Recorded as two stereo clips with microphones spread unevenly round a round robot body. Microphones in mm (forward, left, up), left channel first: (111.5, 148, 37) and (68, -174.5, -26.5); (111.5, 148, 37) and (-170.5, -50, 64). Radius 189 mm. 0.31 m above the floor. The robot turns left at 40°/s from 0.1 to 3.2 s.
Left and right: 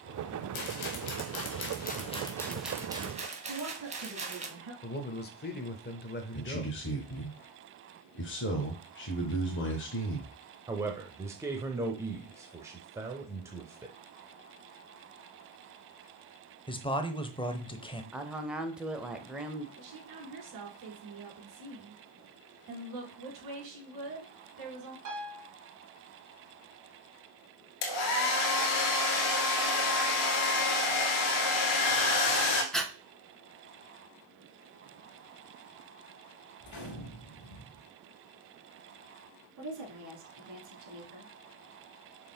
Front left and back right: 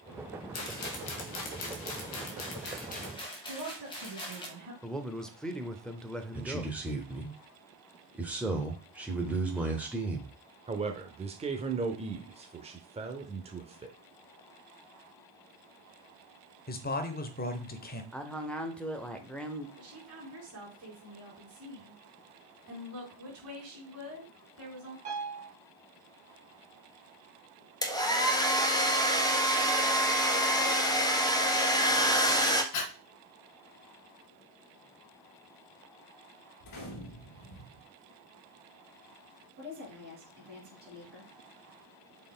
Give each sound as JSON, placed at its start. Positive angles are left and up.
{"t": 0.5, "sound": "a rattle", "azimuth_deg": 70, "distance_m": 1.8}
{"t": 3.5, "sound": "a woman speaking", "azimuth_deg": -105, "distance_m": 3.0}
{"t": 4.8, "sound": "a man speaking", "azimuth_deg": 105, "distance_m": 0.9}
{"t": 6.3, "sound": "a man speaking", "azimuth_deg": 125, "distance_m": 1.0}
{"t": 10.7, "sound": "a man speaking", "azimuth_deg": -95, "distance_m": 0.8}
{"t": 16.7, "sound": "a man speaking", "azimuth_deg": 0, "distance_m": 1.0}
{"t": 18.1, "sound": "a man speaking", "azimuth_deg": -40, "distance_m": 0.9}
{"t": 19.8, "sound": "a woman speaking", "azimuth_deg": -95, "distance_m": 4.0}
{"t": 25.1, "sound": "a piano", "azimuth_deg": -75, "distance_m": 2.5}
{"t": 27.8, "sound": "a hair dryer", "azimuth_deg": 115, "distance_m": 1.4}
{"t": 32.7, "sound": "breathing", "azimuth_deg": -5, "distance_m": 1.0}
{"t": 36.6, "sound": "a gunshot", "azimuth_deg": 65, "distance_m": 1.9}
{"t": 39.6, "sound": "a woman speaking", "azimuth_deg": -80, "distance_m": 3.5}